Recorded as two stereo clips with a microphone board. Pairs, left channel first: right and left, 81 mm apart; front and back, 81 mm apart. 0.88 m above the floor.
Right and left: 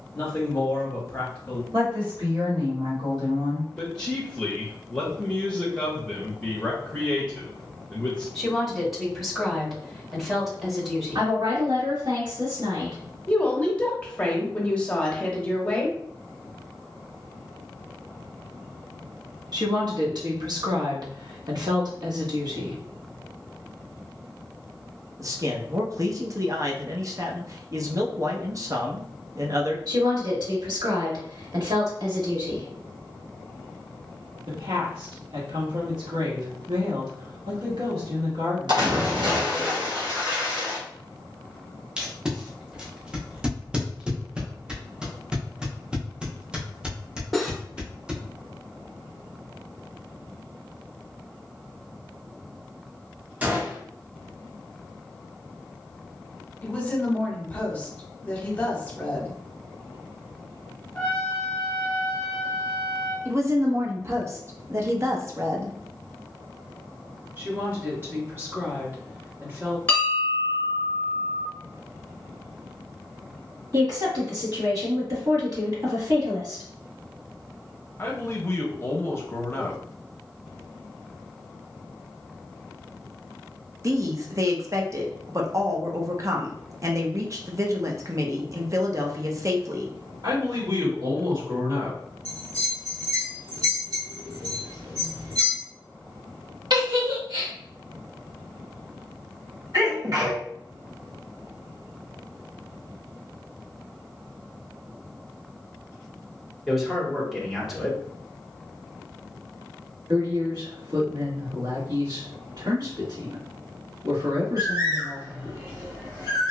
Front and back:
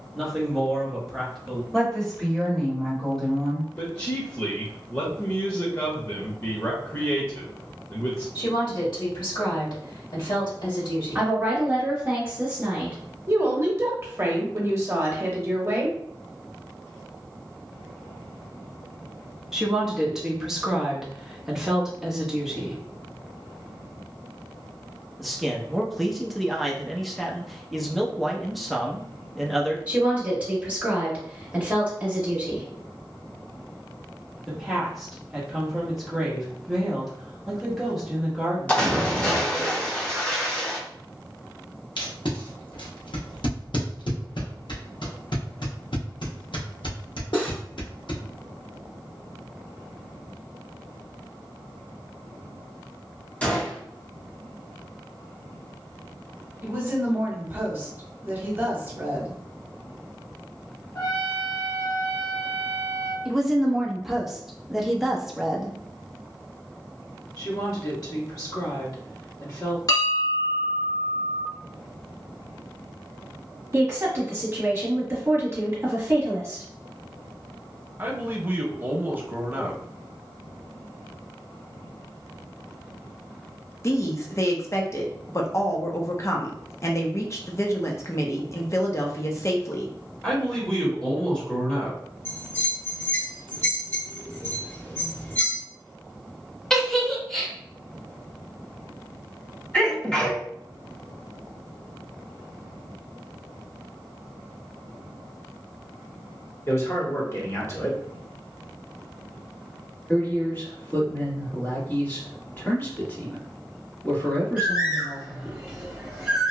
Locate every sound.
0.1 s a man speaking: 85° right, 0.8 m
1.7 s a woman speaking: 85° left, 1.8 m
3.8 s a man speaking: 20° right, 0.8 m
8.3 s a woman speaking: straight ahead, 1.4 m
11.2 s a woman speaking: 115° left, 1.7 m
13.3 s a woman speaking: 155° right, 0.9 m
19.5 s a woman speaking: 95° left, 0.9 m
25.2 s a man speaking: 90° left, 0.6 m
29.9 s a woman speaking: 110° left, 1.4 m
34.5 s a woman speaking: 90° left, 1.5 m
38.7 s a splash: 70° left, 1.2 m
42.0 s tape being pulled: 10° left, 0.8 m
47.3 s cutlery clinking: straight ahead, 0.9 m
53.4 s a gunshot: 45° left, 0.9 m
56.6 s a woman speaking: 140° right, 1.0 m
61.0 s a trumpet: 20° right, 1.2 m
63.2 s a woman speaking: 95° left, 0.7 m
67.4 s a woman speaking: 30° left, 1.4 m
69.9 s a bell: 25° right, 1.3 m
73.7 s a woman speaking: 120° left, 1.4 m
78.0 s a man speaking: 130° right, 0.6 m
83.8 s a woman speaking: 45° left, 0.6 m
90.2 s a man speaking: 75° left, 1.8 m
92.2 s a bell: 60° left, 1.8 m
96.7 s a giggle: 80° left, 1.3 m
99.7 s a sneeze: 70° left, 1.2 m
106.7 s a man speaking: straight ahead, 1.0 m
110.1 s a man speaking: 60° left, 1.7 m
114.6 s a bird: 105° left, 1.3 m